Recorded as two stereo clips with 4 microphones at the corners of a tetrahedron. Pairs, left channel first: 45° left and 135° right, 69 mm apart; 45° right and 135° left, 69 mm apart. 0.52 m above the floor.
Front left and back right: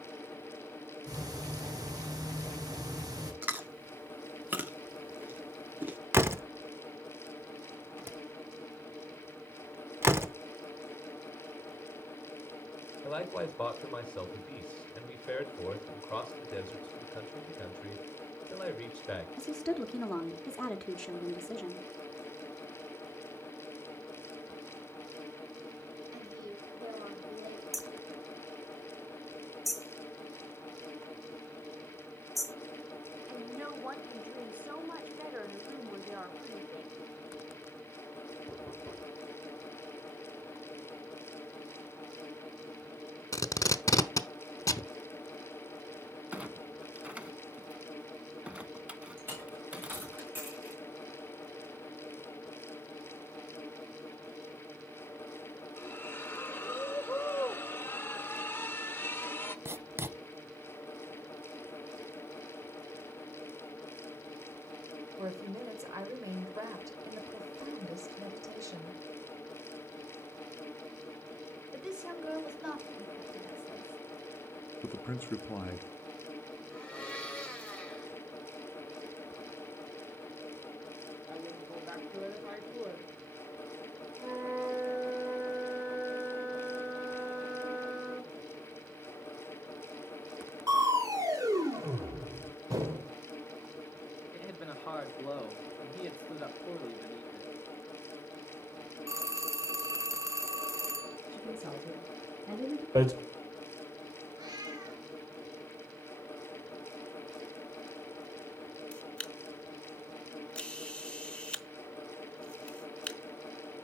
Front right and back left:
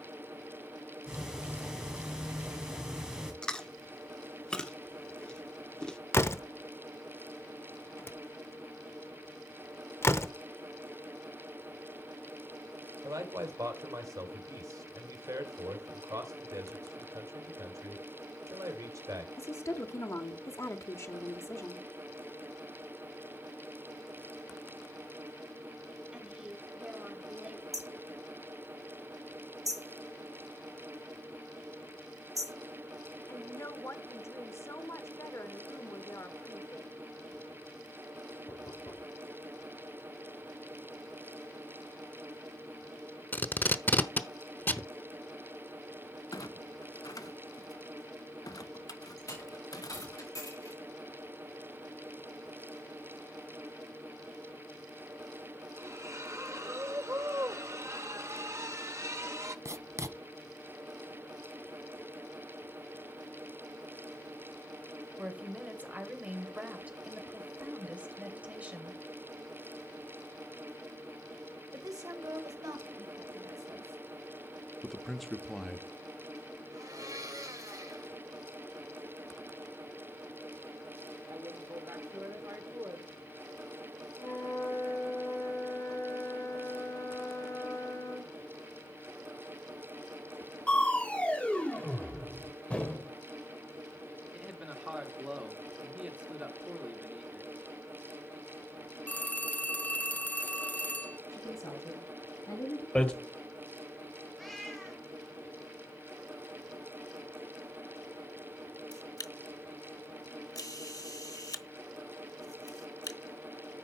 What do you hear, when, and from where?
1.1 s ticking: 145° right, 3 m
3.4 s chewing: 110° right, 1.1 m
6.1 s a door slam: 85° right, 0.8 m
13.0 s a man speaking: 115° left, 2.5 m
19.4 s a woman speaking: 30° right, 1.2 m
26.1 s a woman speaking: 150° right, 2.5 m
27.7 s hammering: 135° left, 1.7 m
33.3 s a woman speaking: 70° right, 1.1 m
38.5 s knocking: 60° right, 7.5 m
43.3 s tape being pulled: 15° left, 0.9 m
46.3 s a clunk: 65° right, 0.9 m
49.2 s a dropped coin: 75° right, 8 m
55.8 s a splash: 100° left, 0.8 m
59.6 s writing: 175° left, 0.7 m
65.2 s a woman speaking: 160° right, 3 m
71.7 s a woman speaking: 150° left, 2.5 m
74.8 s a man speaking: 40° left, 0.7 m
76.7 s a blender: 120° left, 3 m
81.3 s a woman speaking: 155° left, 1.3 m
84.2 s a flute: 70° right, 8.5 m
90.7 s crushing: 115° right, 1.4 m
94.3 s a man speaking: 85° left, 1.1 m
99.1 s a phone ringing: 105° right, 0.7 m
101.3 s a woman speaking: 85° right, 8.5 m
103.0 s hammering: 120° right, 1.8 m
104.4 s a cat meowing: 135° right, 3 m
108.9 s a camera shutter: 30° right, 0.9 m